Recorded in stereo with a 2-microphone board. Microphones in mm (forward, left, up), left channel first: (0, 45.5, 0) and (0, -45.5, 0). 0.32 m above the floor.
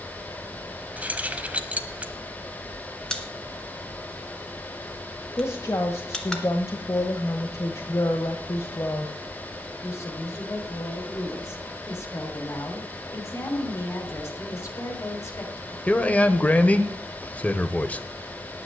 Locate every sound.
1.0 s keys jangling: 15° right (ahead or behind), 1.0 m
3.1 s a pop: 5° left (ahead or behind), 2.0 m
5.4 s a woman speaking: 30° left (ahead or behind), 1.3 m
9.8 s a woman speaking: 30° left (ahead or behind), 3 m
15.9 s a man speaking: 15° left (ahead or behind), 1.0 m